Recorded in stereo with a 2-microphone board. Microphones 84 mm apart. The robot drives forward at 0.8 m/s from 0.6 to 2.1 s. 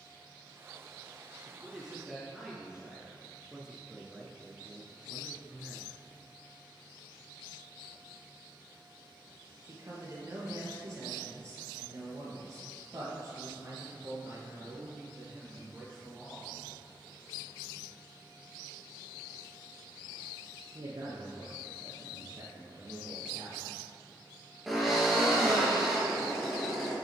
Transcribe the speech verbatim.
What is it that I desire? What's it play like? What is it matter? He coveted no man's possessions and no woman's, but she was mindful of both my loyalty to him he worked from all. He had done his work possessions and checked the removal of capital.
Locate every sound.
1.5 s a man speaking: 5° right (ahead or behind), 1.3 m
3.5 s a man speaking: 10° right (ahead or behind), 1.2 m
9.6 s a man speaking: 40° right (ahead or behind), 2.5 m
14.6 s a man speaking: 5° right (ahead or behind), 2.5 m
20.8 s a man speaking: 55° right (ahead or behind), 2 m
24.7 s a drill: centre (ahead or behind), 2.5 m